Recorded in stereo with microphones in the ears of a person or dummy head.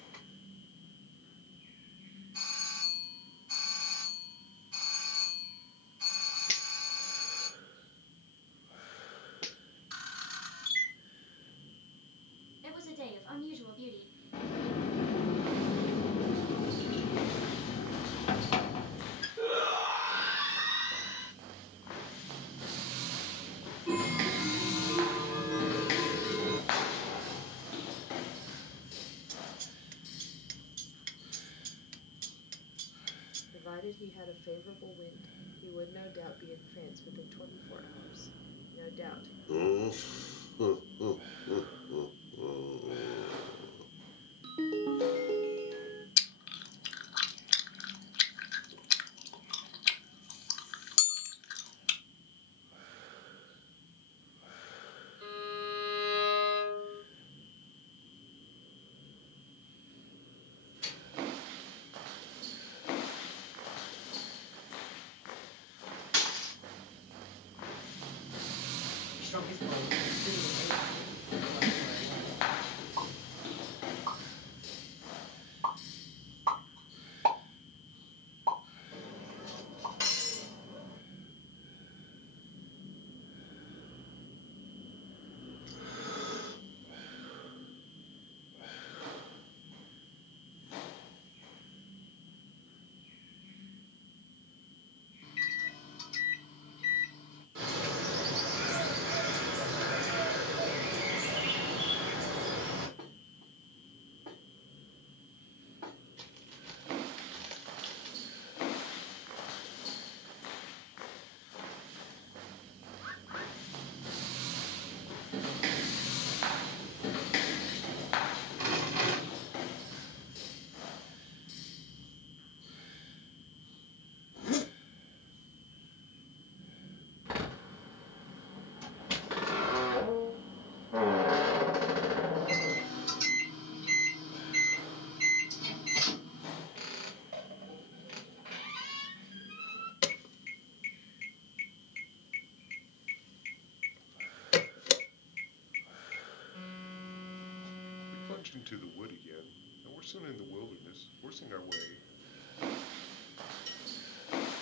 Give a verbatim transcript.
It was a day of unusual beauty. Provided he had a favorable wind, he would no doubt be in France within twenty-four hours. No doubt. He struck his blow and stood in the middle of it, watching where he went. Plunged into the wood again, and were soon in the wilderness, forcing our way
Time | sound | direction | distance
0.1 | boiling | 45° right (ahead or behind) | 2 m
2.3 | a doorbell | 70° right (ahead or behind) | 2.5 m
6.5 | a finger snap | 25° right (ahead or behind) | 1.2 m
9.9 | a camera shutter | 50° right (ahead or behind) | 2.5 m
12.6 | a woman speaking | 55° right (ahead or behind) | 2 m
14.3 | a sliding door | 35° left (ahead or behind) | 0.5 m
19.4 | a shout | 10° right (ahead or behind) | 0.6 m
23.9 | a chime | 15° right (ahead or behind) | 0.8 m
26.7 | an explosion | 65° right (ahead or behind) | 2.5 m
29.3 | scissors | 50° right (ahead or behind) | 0.5 m
33.5 | a woman speaking | 45° left (ahead or behind) | 0.5 m
39.5 | laughter | 80° left | 0.7 m
44.4 | a ringtone | 30° right (ahead or behind) | 0.8 m
46.2 | chewing | 60° left (ahead or behind) | 0.8 m
51.0 | a chime | 80° left | 0.9 m
55.2 | a violin | 35° right (ahead or behind) | 1.6 m
60.8 | a microwave | 65° right (ahead or behind) | 3 m
66.1 | dishes clattering | 65° right (ahead or behind) | 1.8 m
69.2 | a man speaking | 40° right (ahead or behind) | 2.5 m
71.6 | a whoosh | 85° right | 1.1 m
73.0 | a pop | 45° right (ahead or behind) | 1.8 m
78.9 | cutlery clinking | 15° right (ahead or behind) | 1.3 m
85.6 | breathing | 50° right (ahead or behind) | 0.7 m
95.2 | a microwave | 35° left (ahead or behind) | 0.7 m
97.5 | a bird | 70° right (ahead or behind) | 1.8 m
103.0 | dishes clattering | 50° right (ahead or behind) | 2.0 m
106.2 | a crack | 40° right (ahead or behind) | 1.3 m
113.0 | a bird | 70° right (ahead or behind) | 0.8 m
118.6 | a rattle | 50° right (ahead or behind) | 2.0 m
124.3 | a zipper | 60° left (ahead or behind) | 0.6 m
127.2 | a door slam | 20° right (ahead or behind) | 2.5 m
132.3 | a microwave | 75° right (ahead or behind) | 2 m
136.8 | a squeak | 40° right (ahead or behind) | 0.9 m
140.0 | an alarm | 45° left (ahead or behind) | 0.5 m
146.5 | a phone buzzing | 35° right (ahead or behind) | 2 m
148.1 | a man speaking | 60° left (ahead or behind) | 0.7 m
151.7 | a clink | 70° right (ahead or behind) | 1.1 m